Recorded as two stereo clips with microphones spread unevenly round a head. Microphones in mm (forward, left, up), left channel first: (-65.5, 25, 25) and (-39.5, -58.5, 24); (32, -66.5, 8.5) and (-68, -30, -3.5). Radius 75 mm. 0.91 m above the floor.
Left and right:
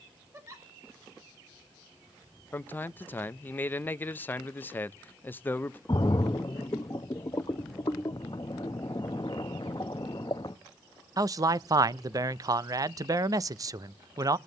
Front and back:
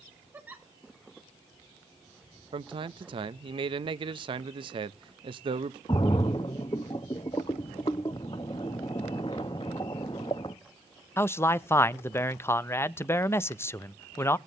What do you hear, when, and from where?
0.3 s a giggle: 130° right, 3 m
2.5 s a man speaking: 170° left, 0.7 m
5.9 s a splash: 45° left, 0.5 m
11.2 s a man speaking: 85° right, 0.6 m